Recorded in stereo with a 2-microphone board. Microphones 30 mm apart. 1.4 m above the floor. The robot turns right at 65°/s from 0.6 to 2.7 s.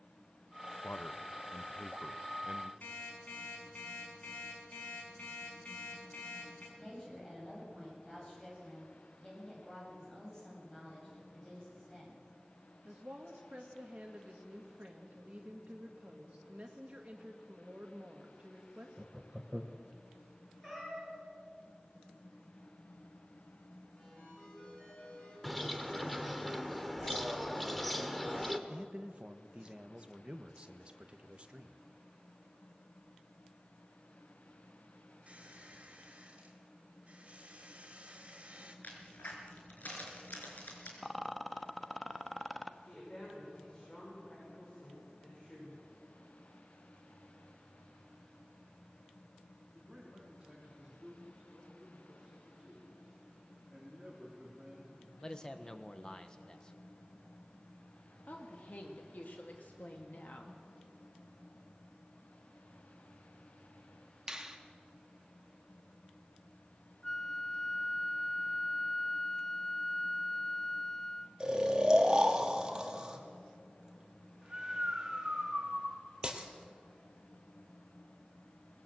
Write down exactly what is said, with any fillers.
butter and paper and Nature, at another point, outstrips him, yet he had brought his own sum of knowledge to produce the stem. As Wallace pressed the hand of his new friend to leave him to repose, a messenger entered from Lord Mar to request They had been informed that these animals were numerous in this particular stream. Let us have no more lies of that sort. I'll be hanged if you shall explain now.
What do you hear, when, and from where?
0.8 s a man speaking: 100° left, 0.8 m; by 2.7 s 140° right, 0.8 m
2.8 s an alarm clock: 70° left (ahead or behind), 5.5 m
6.8 s a woman speaking: 20° left (ahead or behind), 8.5 m
12.8 s a woman speaking: 50° right (ahead or behind), 1.8 m
19.0 s laughter: 10° right (ahead or behind), 1.1 m
20.6 s a cat meowing: 10° left (ahead or behind), 7.5 m
24.0 s a ringtone: 40° left (ahead or behind), 9.5 m
25.4 s a bird: 5° left (ahead or behind), 1.4 m
28.7 s a man speaking: 35° right (ahead or behind), 1.2 m
35.3 s a squeak: 45° right (ahead or behind), 3 m
38.8 s a crack: 65° left (ahead or behind), 4.5 m
41.0 s a rattle: 5° left (ahead or behind), 0.8 m
42.8 s a woman speaking: 30° left (ahead or behind), 6.5 m
49.7 s a man speaking: 15° right (ahead or behind), 4 m
55.2 s a man speaking: 25° left (ahead or behind), 1.3 m
58.3 s a woman speaking: 70° left (ahead or behind), 1.7 m
64.3 s a finger snap: 20° right (ahead or behind), 1.7 m
67.0 s a flute: 15° left (ahead or behind), 0.6 m
71.4 s snoring: 25° right (ahead or behind), 2 m
76.2 s breaking glass: 25° right (ahead or behind), 2 m